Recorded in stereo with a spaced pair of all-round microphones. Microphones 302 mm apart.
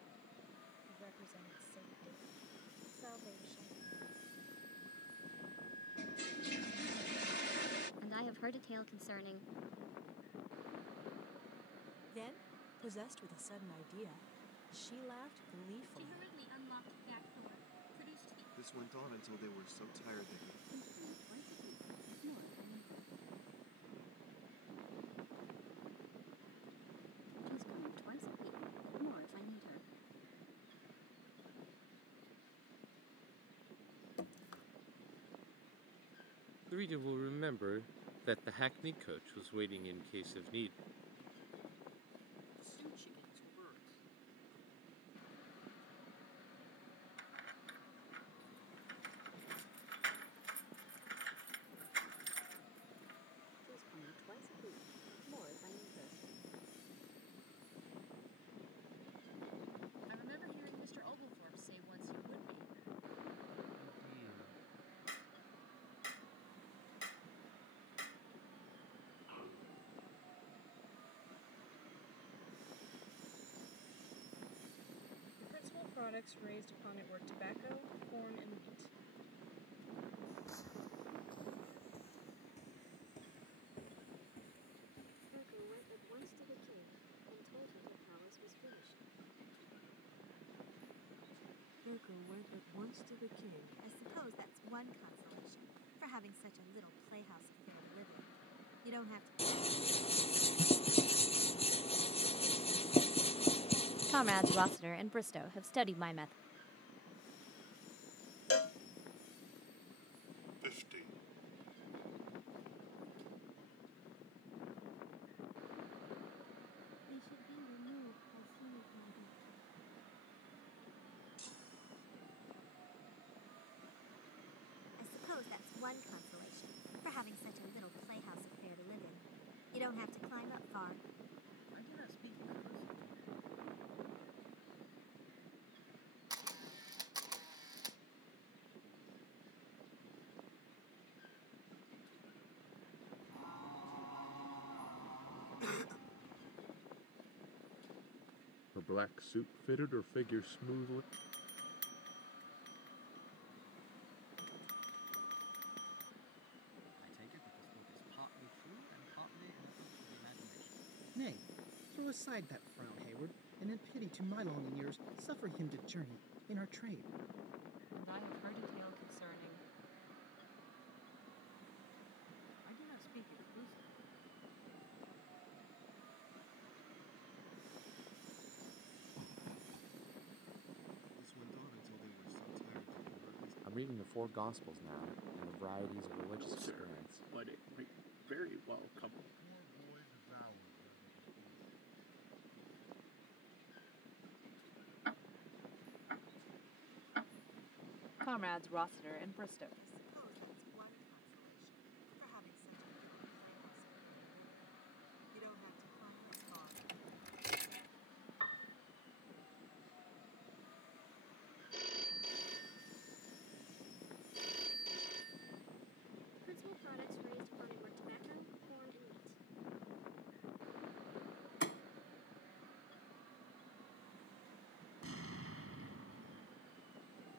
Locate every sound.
0.9 s a woman speaking: centre (ahead or behind)
3.8 s a flute: 15° left (ahead or behind)
6.0 s a toilet flushing: 35° left (ahead or behind)
8.0 s a woman speaking: 45° left (ahead or behind)
12.1 s a woman speaking: centre (ahead or behind)
15.9 s a woman speaking: 45° right (ahead or behind)
18.6 s a man speaking: 65° left (ahead or behind)
20.7 s a woman speaking: 75° right (ahead or behind)
27.5 s a woman speaking: 60° left (ahead or behind)
34.2 s dripping: 50° left (ahead or behind)
36.7 s a man speaking: 40° right (ahead or behind)
42.6 s a man speaking: 70° left (ahead or behind)
47.2 s keys jangling: 40° right (ahead or behind)
53.6 s a woman speaking: 10° left (ahead or behind)
60.1 s a woman speaking: 45° right (ahead or behind)
63.8 s a man speaking: 70° right (ahead or behind)
65.1 s a clap: 40° left (ahead or behind)
69.3 s a clunk: 60° right (ahead or behind)
75.4 s a woman speaking: 35° left (ahead or behind)
80.3 s footsteps: 10° left (ahead or behind); by 86.3 s 30° left (ahead or behind)
85.3 s a woman speaking: 60° right (ahead or behind)
91.8 s a woman speaking: 75° right (ahead or behind)
93.8 s a woman speaking: 70° right (ahead or behind)
99.4 s scissors: 20° left (ahead or behind)
104.1 s a woman speaking: centre (ahead or behind)
108.5 s a cowbell: 50° left (ahead or behind)
110.6 s a man speaking: 85° right
117.1 s a woman speaking: 80° left
121.4 s a chime: 70° right (ahead or behind)
125.0 s a woman speaking: 60° left (ahead or behind)
131.7 s a man speaking: 45° left (ahead or behind)
136.3 s a camera shutter: 10° right (ahead or behind)
143.2 s singing: 70° right (ahead or behind)
145.6 s a cough: 70° left (ahead or behind)
148.8 s a man speaking: 45° left (ahead or behind)
151.1 s a doorbell: 35° right (ahead or behind)
157.0 s a man speaking: 45° right (ahead or behind)
161.2 s a man speaking: 40° right (ahead or behind)
167.9 s a woman speaking: 70° left (ahead or behind)
172.7 s a man speaking: 75° left (ahead or behind)
179.2 s crumpling: 80° left
181.2 s a man speaking: 45° left (ahead or behind)
183.6 s a man speaking: 15° right (ahead or behind)
186.4 s a man speaking: 45° right (ahead or behind)
189.2 s a man speaking: 50° left (ahead or behind)
195.1 s ticking: 40° right (ahead or behind)
198.2 s a woman speaking: 5° left (ahead or behind)
199.8 s a woman speaking: 80° right
206.3 s keys jangling: 30° right (ahead or behind)
208.4 s a piano: 85° right
211.7 s a phone ringing: 25° right (ahead or behind)
216.4 s a woman speaking: 40° right (ahead or behind)
221.6 s a thud: 35° left (ahead or behind)
225.0 s an explosion: 50° right (ahead or behind)